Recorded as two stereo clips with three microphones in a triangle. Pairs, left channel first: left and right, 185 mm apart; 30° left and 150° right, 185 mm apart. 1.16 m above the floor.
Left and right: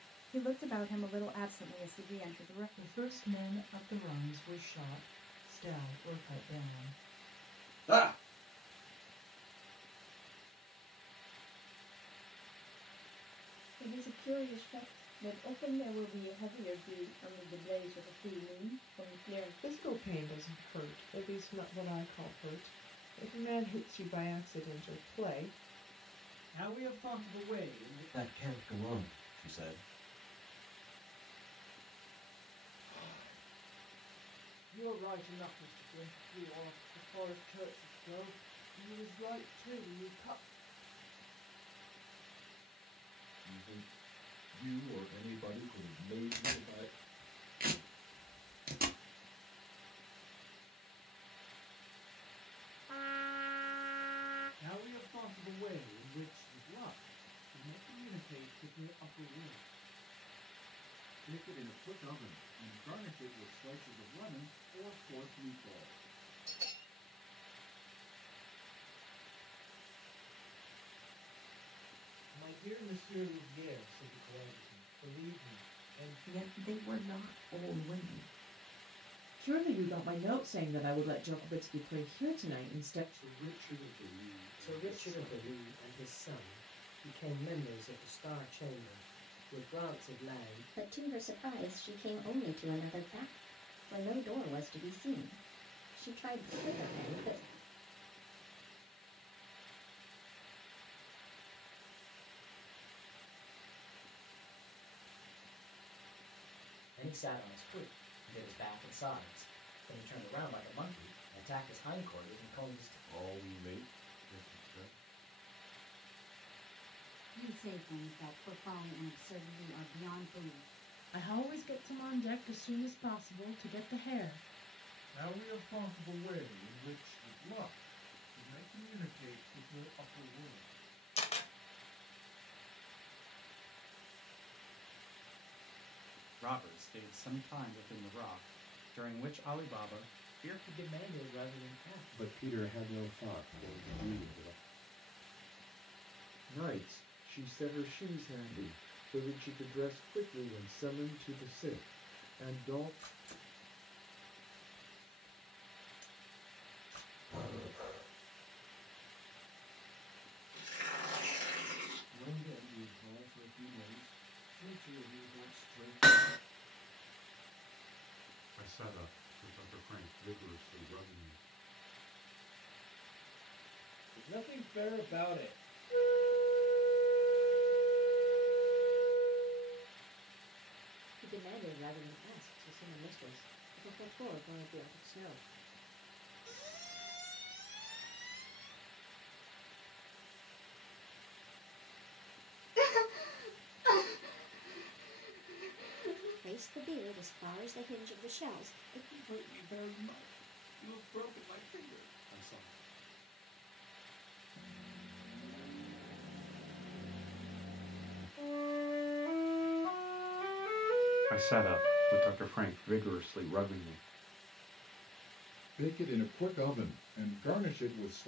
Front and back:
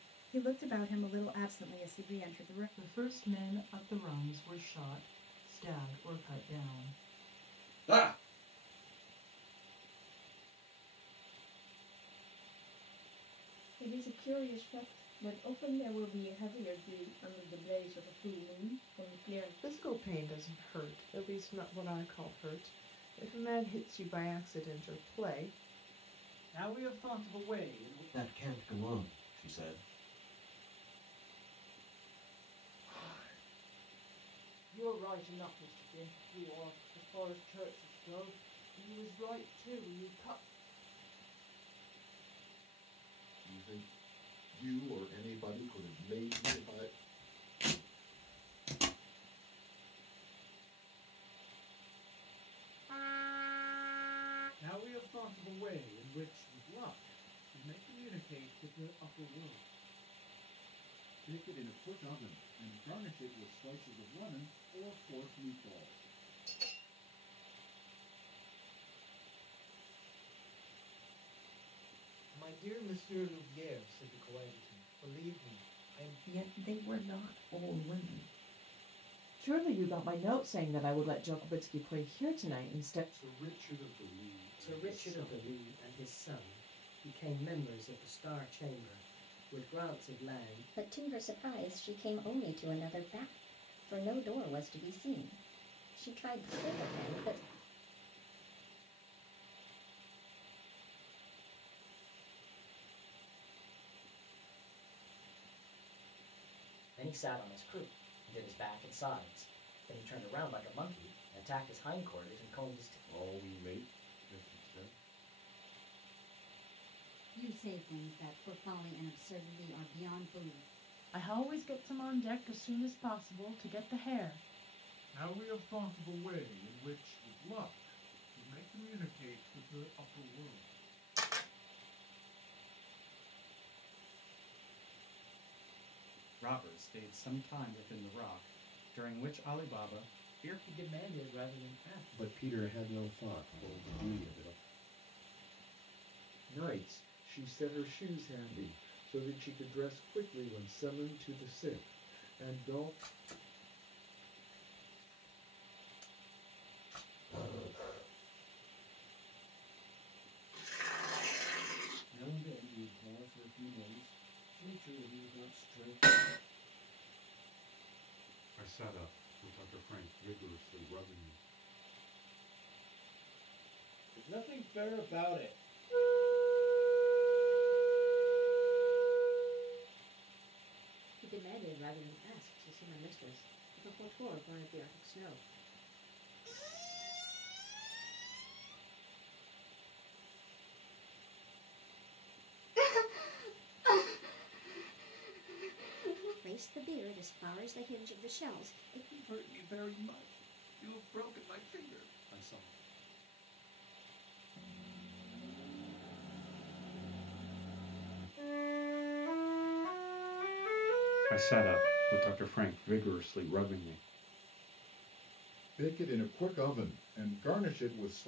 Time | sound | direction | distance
0.3 | a woman speaking | 10° left | 0.5 m
2.8 | a woman speaking | 70° right | 1.5 m
7.9 | a shout | 20° left | 0.7 m
13.8 | a woman speaking | 20° left | 0.7 m
19.6 | a woman speaking | 90° left | 0.7 m
26.5 | a man speaking | 50° right | 1.6 m
28.1 | a man speaking | 10° right | 1.7 m
32.9 | whispering | 125° left | 0.5 m
34.7 | a woman speaking | 75° left | 0.9 m
43.5 | a man speaking | 35° right | 1.4 m
46.3 | tearing paper | 105° right | 0.6 m
52.9 | a trumpet | 175° right | 0.7 m
54.6 | a man speaking | 40° left | 1.2 m
61.3 | a man speaking | 5° right | 1.9 m
66.5 | a bell | 20° right | 1.3 m
72.3 | a man speaking | 60° right | 1.4 m
76.3 | a woman speaking | 10° right | 1.2 m
79.4 | a woman speaking | 80° right | 0.6 m
83.1 | a man speaking | 45° right | 1.6 m
84.6 | a man speaking | 45° left | 1.0 m
90.8 | a woman speaking | 15° right | 1.3 m
96.4 | an explosion | 65° right | 0.7 m
107.0 | a man speaking | 65° left | 1.1 m
113.1 | a man speaking | 10° right | 1.8 m
117.3 | a woman speaking | 5° left | 1.5 m
121.1 | a woman speaking | 115° left | 0.6 m
125.1 | a man speaking | 70° right | 1.7 m
131.2 | a camera shutter | 140° left | 0.5 m
136.4 | a man speaking | 5° right | 0.9 m
140.7 | a woman speaking | 45° left | 1.0 m
142.1 | a man speaking | 15° left | 0.9 m
143.5 | a cupboard door | 30° right | 1.5 m
146.5 | a woman speaking | 170° right | 0.7 m
153.0 | a camera shutter | 55° right | 1.6 m
157.3 | breathing | 15° right | 1.5 m
160.5 | tearing paper | 45° right | 1.4 m
162.1 | a man speaking | 5° right | 1.8 m
166.0 | hammering | straight behind | 0.5 m
168.6 | a man speaking | 145° right | 1.0 m
174.2 | a man speaking | 70° left | 0.7 m
175.9 | a flute | 80° left | 0.7 m
181.2 | a woman speaking | 135° right | 0.6 m
186.4 | a squeak | 75° right | 1.2 m
192.8 | a gasp | 65° left | 0.7 m
196.4 | a woman speaking | 140° right | 0.6 m
199.1 | a man speaking | 50° left | 0.6 m
204.6 | a microwave | 90° left | 0.7 m
208.4 | a flute | 30° left | 1.1 m
211.3 | a man speaking | 10° right | 0.7 m
215.8 | a man speaking | 65° left | 1.0 m